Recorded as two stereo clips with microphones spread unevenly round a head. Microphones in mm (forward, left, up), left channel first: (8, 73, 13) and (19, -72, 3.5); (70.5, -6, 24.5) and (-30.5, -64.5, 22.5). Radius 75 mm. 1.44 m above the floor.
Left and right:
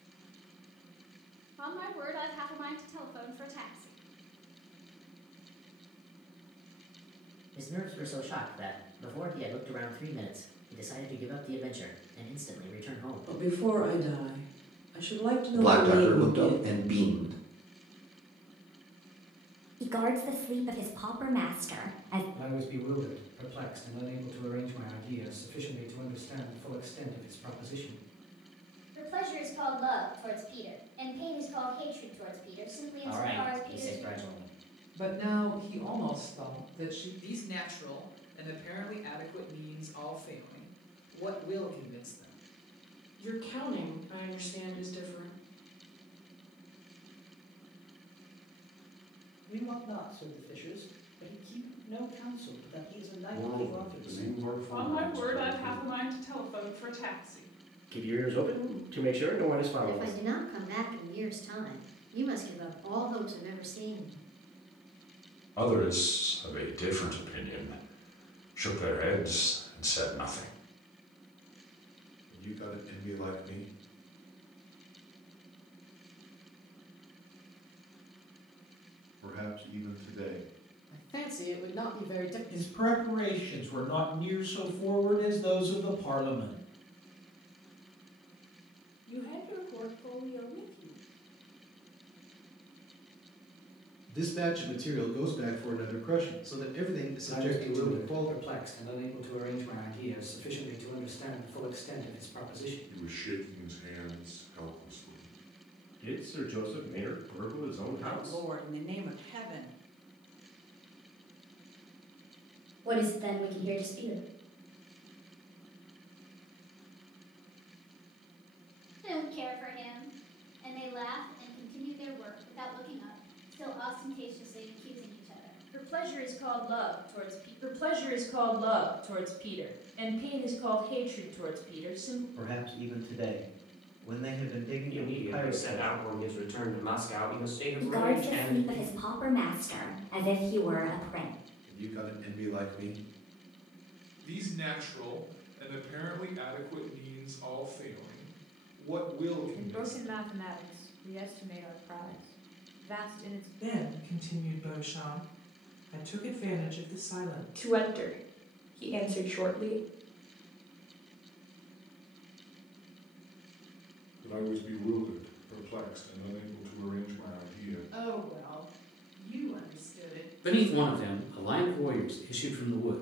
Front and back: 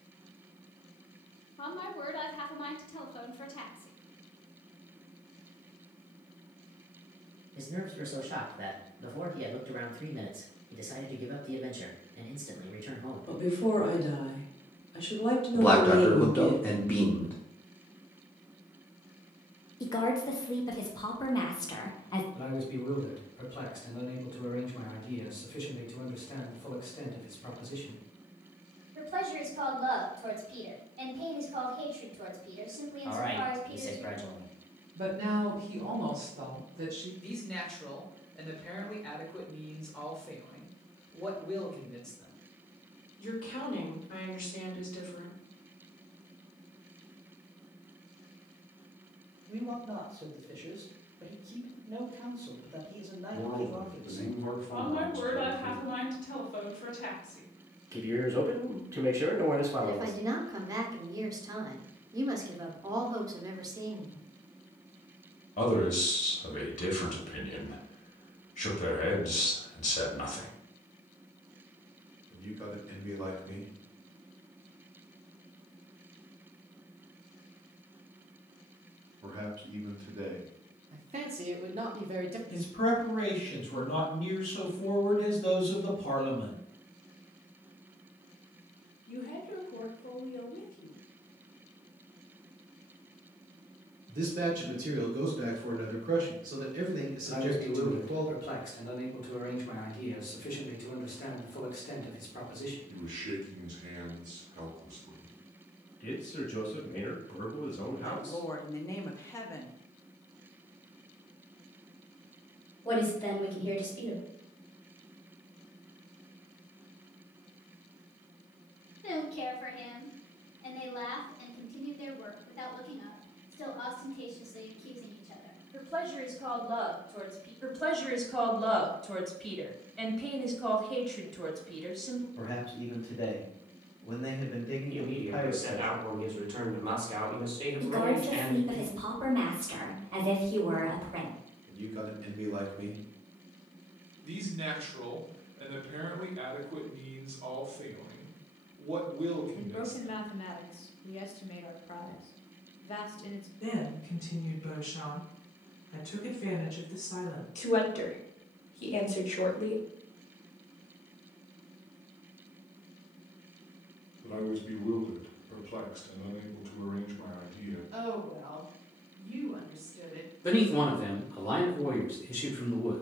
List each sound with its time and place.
1.6 s a woman speaking: 15° right, 0.6 m
7.5 s a man speaking: 165° right, 1.2 m
13.3 s a woman speaking: 10° right, 1.4 m
15.6 s a man speaking: 45° right, 0.5 m
19.8 s a woman speaking: 15° right, 0.5 m
22.3 s a man speaking: 20° right, 1.5 m
28.9 s a woman speaking: 125° right, 1.3 m
33.0 s a man speaking: 35° right, 0.8 m
35.0 s a woman speaking: 145° right, 0.8 m
37.2 s a man speaking: 115° left, 0.6 m
43.2 s a woman speaking: 35° left, 1.3 m
49.5 s a man speaking: 140° left, 1.0 m
53.3 s a man speaking: 30° left, 1.1 m
54.7 s a woman speaking: 25° left, 1.0 m
57.9 s a man speaking: 85° right, 0.9 m
59.8 s a woman speaking: 90° right, 0.7 m
65.6 s a man speaking: 25° left, 1.1 m
72.3 s a man speaking: 140° left, 1.0 m
79.2 s a man speaking: 100° right, 0.6 m
80.9 s a man speaking: 160° left, 0.5 m
82.5 s a man speaking: 40° left, 1.5 m
89.1 s a woman speaking: 40° left, 0.6 m
94.1 s a man speaking: 175° right, 1.0 m
97.2 s a man speaking: 45° left, 1.1 m
102.9 s a man speaking: 145° right, 0.9 m
106.0 s a man speaking: 15° left, 1.3 m
108.0 s a woman speaking: 30° right, 0.6 m
112.8 s a woman speaking: 20° right, 1.3 m
119.0 s a woman speaking: 10° left, 0.6 m
125.7 s a woman speaking: 130° left, 0.6 m
127.6 s a woman speaking: 55° right, 1.0 m
132.4 s a man speaking: 10° right, 1.4 m
134.9 s a man speaking: 155° left, 0.9 m
137.8 s a woman speaking: 165° left, 1.3 m
141.7 s a man speaking: 115° right, 0.9 m
144.2 s a man speaking: 120° right, 0.8 m
149.6 s a woman speaking: 5° right, 0.5 m
153.6 s a woman speaking: 20° left, 1.2 m
157.6 s a woman speaking: 10° left, 0.8 m
164.2 s a man speaking: 60° left, 1.1 m
167.9 s a woman speaking: 125° right, 1.1 m
170.4 s a man speaking: 100° left, 0.7 m